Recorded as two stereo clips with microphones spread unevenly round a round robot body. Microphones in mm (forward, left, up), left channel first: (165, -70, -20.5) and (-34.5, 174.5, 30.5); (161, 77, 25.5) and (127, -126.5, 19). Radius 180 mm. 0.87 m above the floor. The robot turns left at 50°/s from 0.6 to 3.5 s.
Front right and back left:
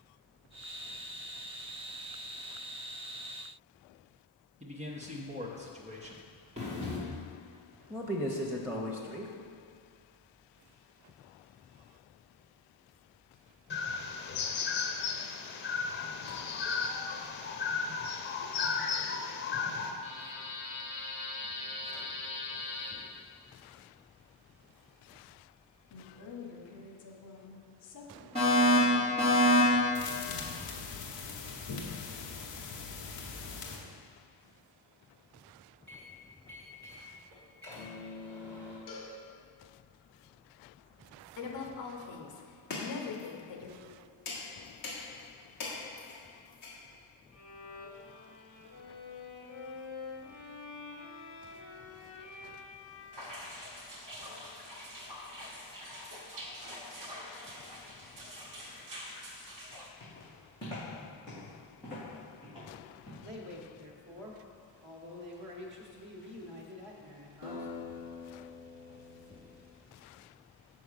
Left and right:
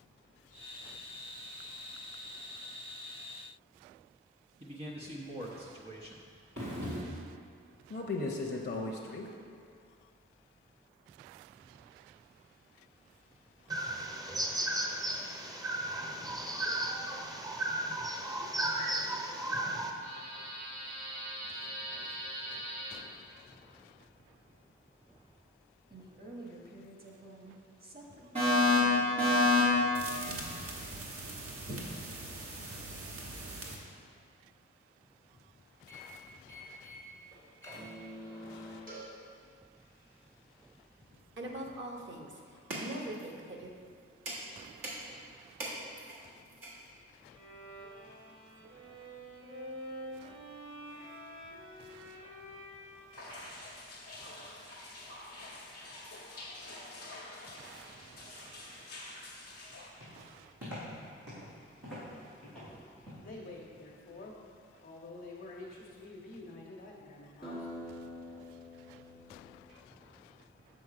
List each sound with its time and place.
4.6 s a man speaking: 155° right, 0.5 m
6.6 s breathing: 155° right, 1.1 m
7.9 s a man speaking: 40° left, 0.7 m
13.7 s a bird: 35° right, 0.8 m
20.0 s a buzzer: 155° right, 1.9 m
25.9 s a woman speaking: 60° right, 1.3 m
28.4 s a fire alarm: 155° right, 2.5 m
29.9 s a thud: 95° right, 1.0 m
35.9 s a microwave: 165° right, 1.5 m
38.9 s a cowbell: 70° right, 2 m
41.4 s a woman speaking: 75° right, 1.1 m
42.7 s chopping: 110° right, 1.4 m
47.3 s a violin: 95° right, 2 m
53.1 s dripping: 105° left, 0.9 m
60.0 s footsteps: 120° right, 3 m; by 63.1 s 155° right, 5 m
63.2 s a man speaking: 95° left, 1.1 m
67.4 s a guitar: 175° left, 2 m